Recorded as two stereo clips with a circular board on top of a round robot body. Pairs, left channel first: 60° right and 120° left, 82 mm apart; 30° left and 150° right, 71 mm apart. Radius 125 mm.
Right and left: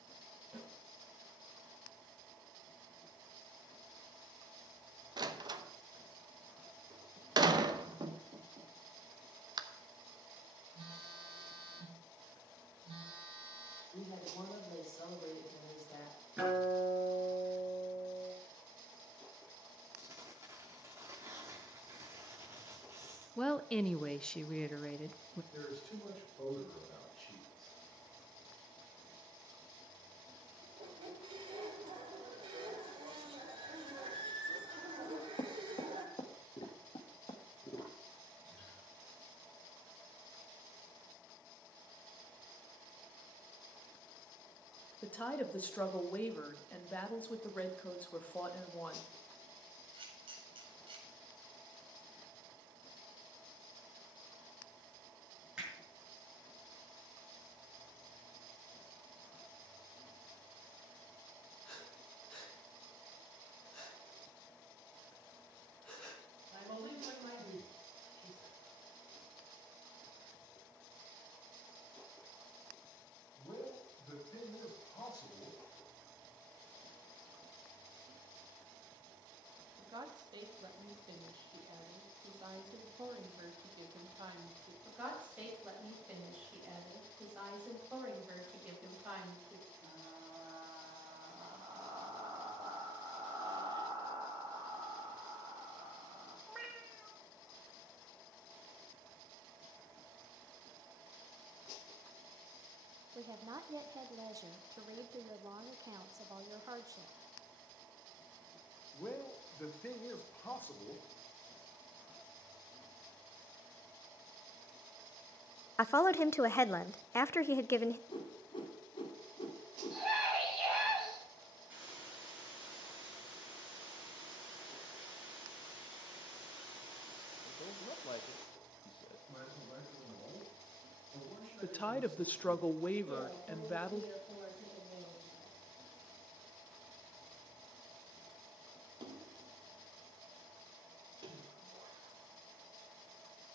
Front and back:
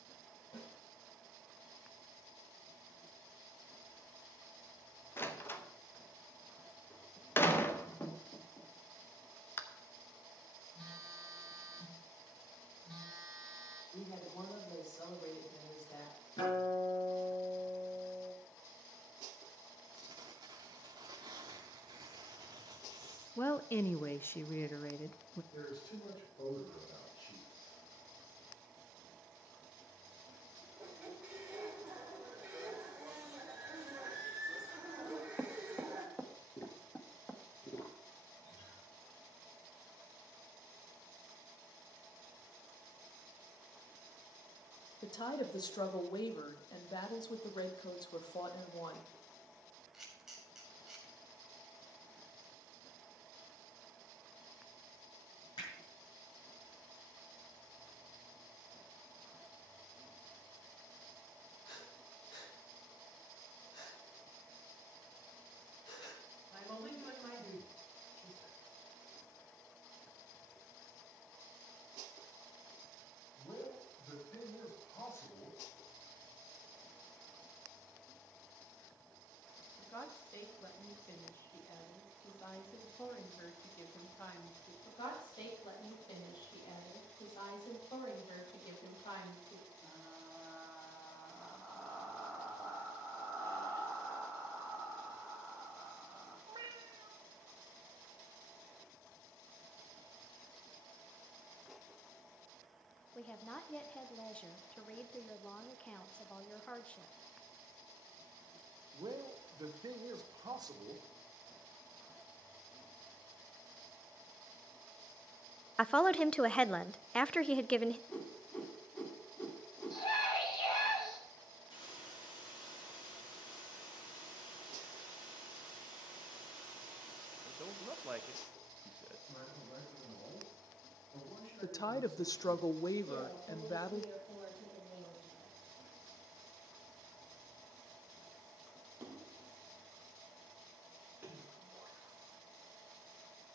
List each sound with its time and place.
0.5 s a snare drum: 45° left, 7.5 m
5.2 s a door slam: 90° left, 1.0 m
10.8 s a phone buzzing: 115° left, 4.5 m
13.9 s a woman speaking: 10° right, 4.5 m
16.4 s a guitar: 45° left, 4.5 m
19.9 s tearing paper: 175° left, 0.5 m
23.4 s a woman speaking: 15° left, 0.7 m
25.5 s a man speaking: 25° left, 4.5 m
30.6 s a squeak: 135° left, 2 m
35.0 s knocking: 40° right, 1.7 m
36.6 s tapping: 15° right, 7 m
38.4 s a guitar: 15° left, 6.5 m
45.0 s a woman speaking: 10° left, 1.3 m
49.9 s a camera shutter: 125° left, 3.5 m
55.6 s hammering: 40° left, 6.5 m
61.6 s breathing: 20° left, 4 m
66.5 s a woman speaking: 105° left, 5 m
73.4 s a man speaking: 10° right, 6.5 m
79.8 s a woman speaking: 90° left, 1.8 m
84.8 s a woman speaking: 45° left, 4.5 m
89.8 s frying: 90° left, 3.5 m
96.5 s a cat meowing: 155° right, 1.5 m
103.2 s a woman speaking: 100° left, 0.9 m
108.9 s a man speaking: 125° right, 1.5 m
115.8 s a woman speaking: 35° right, 0.5 m
118.1 s a whoosh: 35° right, 3 m
119.9 s a scream: 35° left, 7 m
121.7 s a hiss: 45° left, 6.5 m
127.5 s a man speaking: 75° right, 0.7 m
129.3 s a man speaking: 30° left, 6.5 m
131.6 s a woman speaking: 10° left, 0.6 m
133.1 s a woman speaking: 40° left, 7.5 m
139.0 s a splash: 145° left, 1.4 m